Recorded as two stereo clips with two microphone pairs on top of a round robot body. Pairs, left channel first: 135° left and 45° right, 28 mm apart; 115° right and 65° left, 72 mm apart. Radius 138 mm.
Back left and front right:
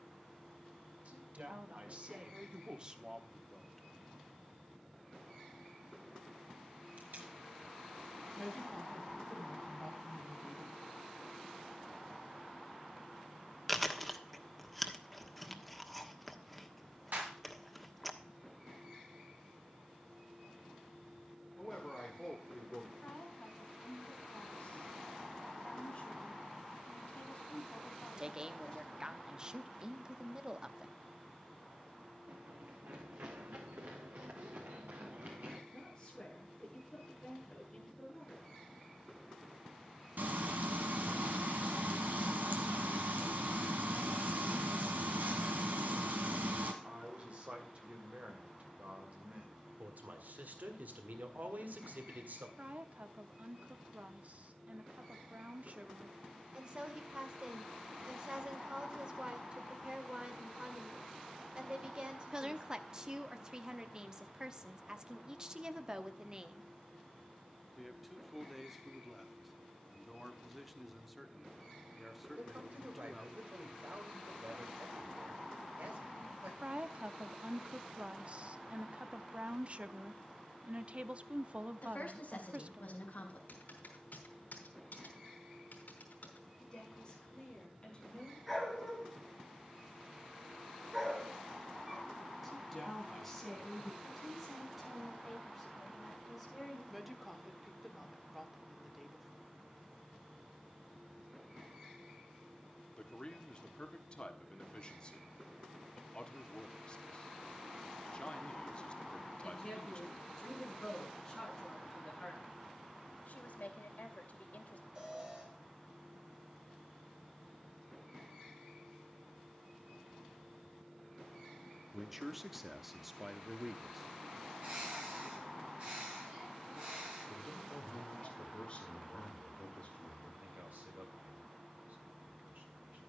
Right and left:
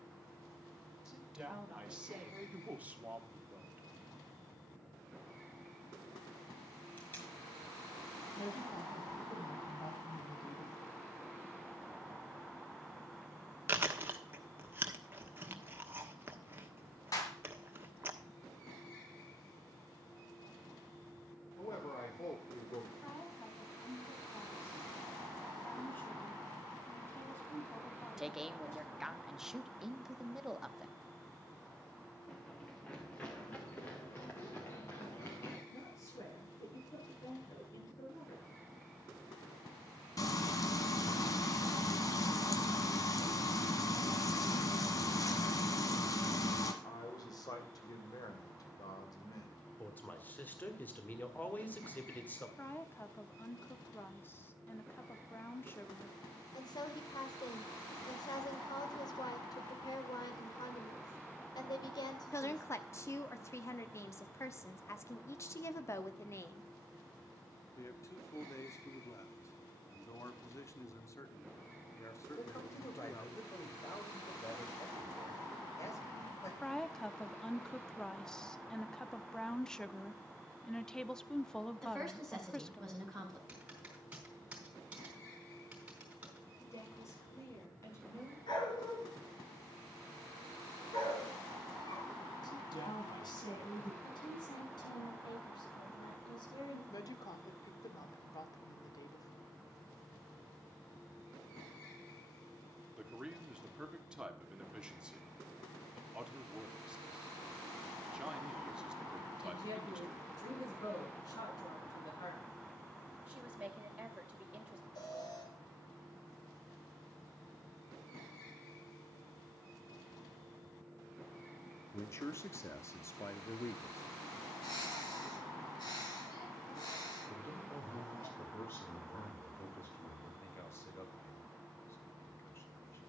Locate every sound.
1.1 s a woman speaking: 10° right, 3 m; by 3.9 s 85° left, 1.4 m
7.0 s tape being pulled: 50° right, 4.5 m
8.4 s a woman speaking: 120° right, 4 m
13.7 s chewing: 65° left, 1.5 m
17.1 s a clap: 70° right, 3 m
21.6 s a man speaking: 145° right, 2 m
23.0 s a woman speaking: 175° right, 3.5 m
28.2 s a man speaking: 5° left, 1.0 m
32.3 s running footsteps: 30° right, 1.8 m; by 35.6 s 60° right, 3.5 m
35.7 s a woman speaking: 145° right, 6.5 m
40.2 s frying: 70° right, 1.1 m
46.8 s a man speaking: 85° right, 3 m
49.8 s a man speaking: 45° right, 2.0 m
52.6 s a woman speaking: 60° right, 1.0 m
56.5 s a woman speaking: 100° right, 2.5 m
62.3 s a woman speaking: 100° right, 1.3 m
67.8 s a man speaking: 140° right, 1.4 m
72.4 s a man speaking: 65° right, 3.5 m
76.6 s a woman speaking: 30° right, 0.8 m
81.8 s a woman speaking: 165° left, 4 m
83.5 s typing on a keyboard: 140° left, 4 m
86.6 s a woman speaking: 160° right, 6 m
88.5 s a dog barking: 130° right, 2.5 m
92.4 s a woman speaking: 135° right, 4 m
94.0 s a woman speaking: 125° right, 5.5 m
96.9 s a woman speaking: 135° right, 1.5 m
103.0 s a man speaking: 135° left, 1.7 m
109.4 s a woman speaking: 145° right, 6.5 m
113.3 s a woman speaking: 135° left, 3 m
115.0 s an alarm: 105° right, 3 m
121.9 s a man speaking: 135° right, 0.9 m
124.4 s a bird: 90° right, 5 m
127.3 s a man speaking: 170° right, 5.5 m
130.4 s a man speaking: 55° right, 2.5 m